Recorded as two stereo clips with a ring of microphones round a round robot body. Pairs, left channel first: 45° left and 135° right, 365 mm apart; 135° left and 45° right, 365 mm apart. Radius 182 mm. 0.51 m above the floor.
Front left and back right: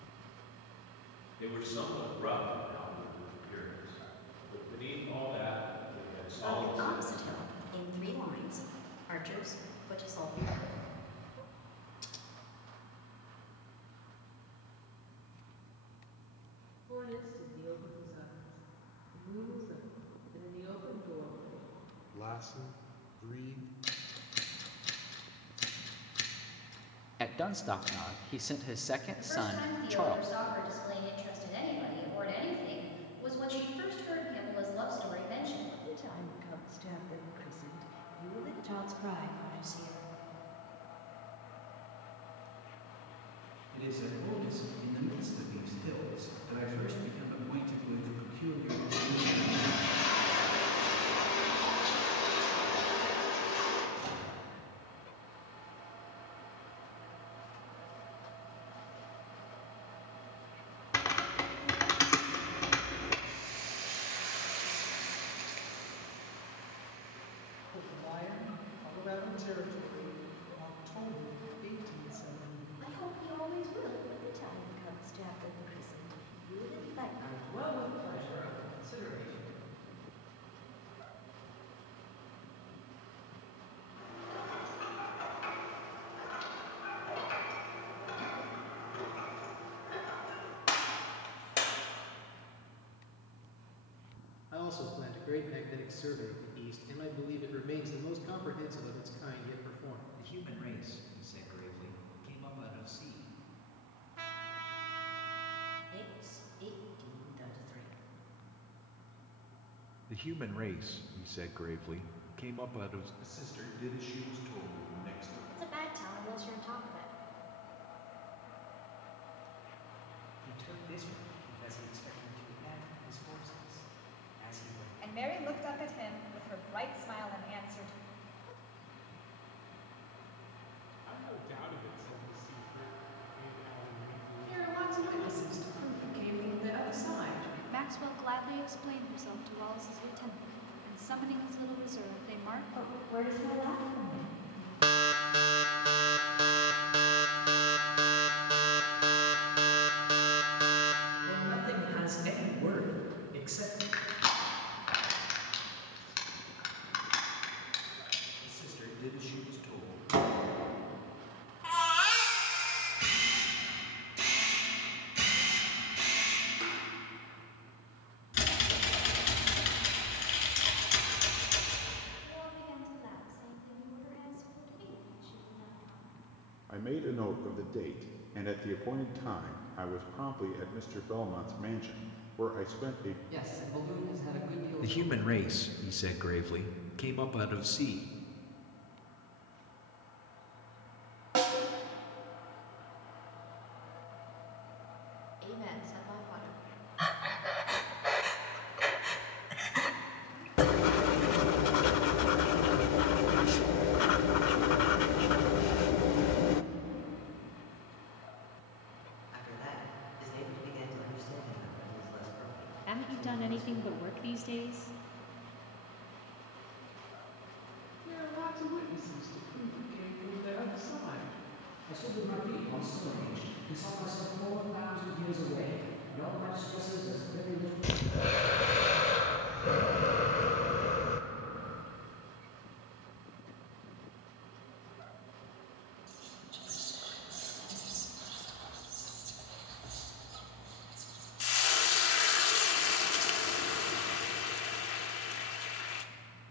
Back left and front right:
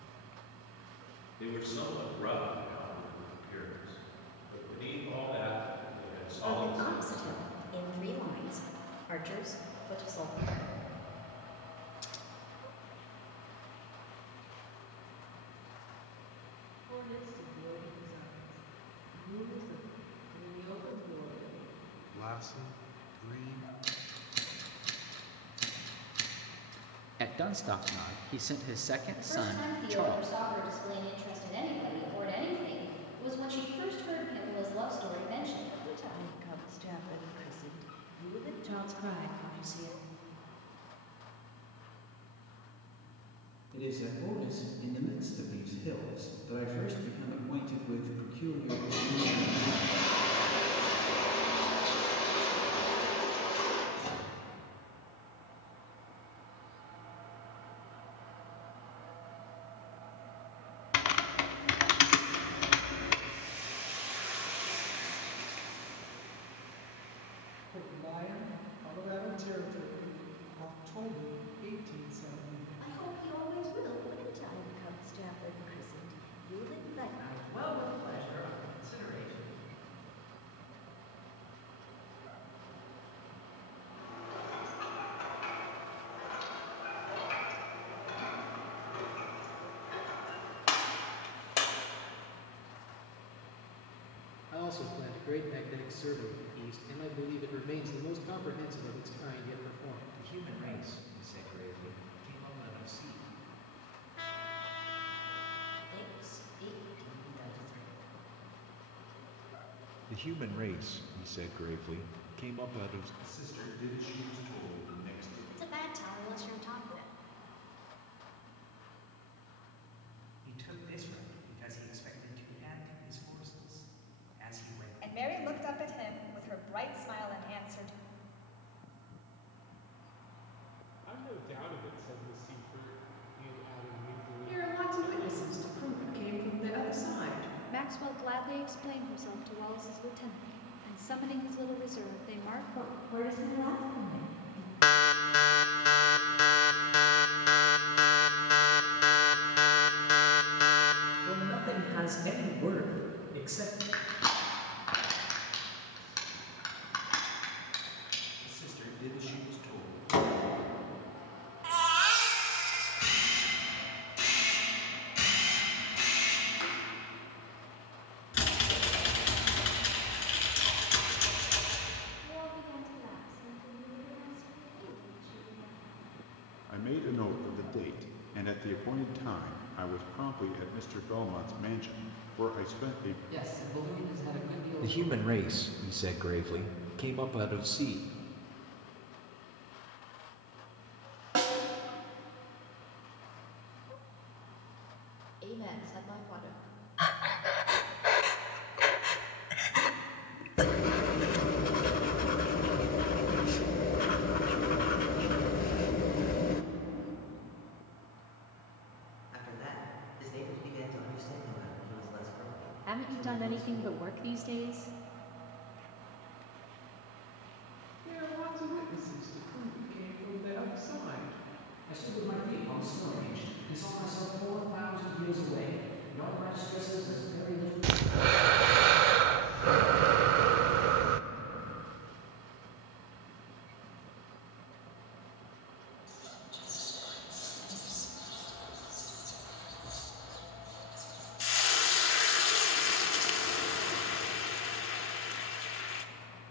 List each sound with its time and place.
1.4 s a man speaking: 75° left, 7 m; by 7.4 s 130° left, 8 m
6.4 s a woman speaking: 70° left, 2 m
10.4 s a door slam: 30° right, 3.5 m
12.0 s scissors: 100° left, 1.0 m
16.9 s a woman speaking: 90° right, 2.5 m
22.1 s a man speaking: 115° left, 1.1 m
23.8 s scissors: 5° right, 1.6 m
27.2 s a man speaking: 45° right, 0.7 m
29.2 s a woman speaking: 25° left, 7 m
35.7 s a woman speaking: 110° left, 2 m
38.6 s a woman speaking: 105° right, 3 m
43.7 s a man speaking: 150° right, 5 m
48.7 s a toilet flushing: 60° left, 2.5 m
54.0 s a microwave: 150° right, 4 m
60.9 s typing on a keyboard: 125° left, 0.7 m
63.3 s frying: 130° right, 2 m
67.7 s a woman speaking: 25° left, 4 m
72.8 s a woman speaking: 105° left, 5.5 m
74.1 s a woman speaking: 75° left, 2 m
77.2 s a man speaking: 125° left, 7 m
84.0 s dishes clattering: 100° left, 4 m
90.7 s a gunshot: 105° left, 1.8 m
94.5 s a man speaking: 85° left, 1.2 m
100.2 s a man speaking: straight ahead, 4 m
104.2 s a trumpet: 175° right, 1.0 m
105.9 s a woman speaking: 170° left, 3.5 m
110.1 s a man speaking: 60° right, 0.6 m
113.2 s a man speaking: 135° left, 3.5 m
115.5 s a woman speaking: 140° left, 2.5 m
120.5 s a man speaking: 30° right, 4 m
125.0 s a woman speaking: 130° left, 2.5 m
131.1 s a man speaking: 65° left, 1.6 m
134.5 s a woman speaking: 160° right, 6 m
137.7 s a woman speaking: 165° right, 1.1 m
142.8 s a woman speaking: 65° left, 2.5 m
144.8 s an alarm: 150° left, 1.3 m
151.2 s a man speaking: 125° right, 5.5 m
153.8 s crushing: 55° left, 2.5 m
158.4 s a man speaking: 95° left, 3.5 m
160.1 s a door slam: 175° left, 3 m
161.6 s a baby crying: 40° right, 4 m
163.0 s a camera shutter: 160° left, 6 m
166.6 s a thud: 155° left, 4.5 m
168.3 s typing on a keyboard: 80° left, 2.5 m
172.2 s a woman speaking: 35° left, 4.5 m
176.7 s a man speaking: 150° left, 0.8 m
183.3 s a man speaking: 95° right, 4 m
184.8 s a man speaking: 25° left, 0.9 m
191.3 s a snare drum: 95° right, 2 m
195.4 s a woman speaking: 60° left, 2.5 m
197.0 s breathing: 135° left, 0.8 m
200.6 s writing: 65° left, 0.6 m
209.3 s a man speaking: 80° left, 5.5 m
212.9 s a woman speaking: 20° left, 0.8 m
218.1 s a woman speaking: straight ahead, 2.5 m
221.9 s a man speaking: 105° left, 4.5 m
227.8 s breathing: 25° right, 0.5 m
236.1 s whispering: 145° right, 3 m
241.4 s frying: 90° left, 0.8 m